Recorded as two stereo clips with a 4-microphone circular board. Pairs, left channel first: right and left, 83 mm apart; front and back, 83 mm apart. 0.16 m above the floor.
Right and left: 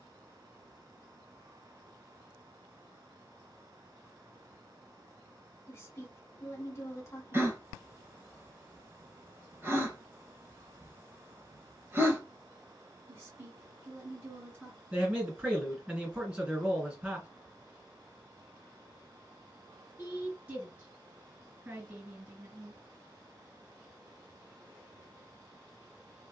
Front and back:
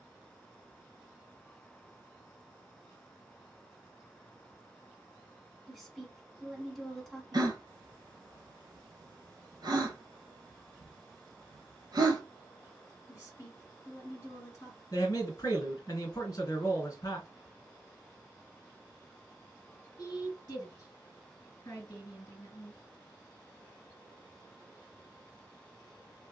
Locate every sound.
5.7 s a woman speaking: 85° right, 1.2 m
7.3 s a gasp: 150° left, 1.1 m
13.1 s a woman speaking: 40° left, 2.0 m
14.9 s a man speaking: 25° left, 1.9 m
20.0 s a woman speaking: 30° left, 2.5 m